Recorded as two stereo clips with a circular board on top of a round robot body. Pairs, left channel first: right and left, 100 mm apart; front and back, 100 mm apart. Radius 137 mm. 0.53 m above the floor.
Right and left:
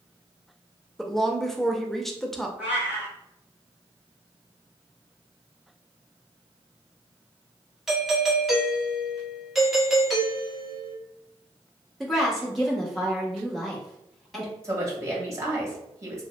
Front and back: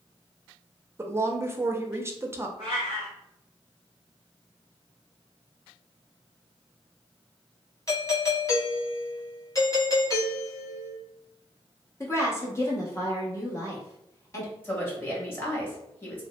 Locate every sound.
1.0 s a woman speaking: 175° right, 0.6 m
2.6 s a cat meowing: 10° left, 1.0 m
7.9 s a doorbell: straight ahead, 1.4 m
12.0 s a woman speaking: 5° right, 1.2 m
14.6 s a woman speaking: 55° left, 1.4 m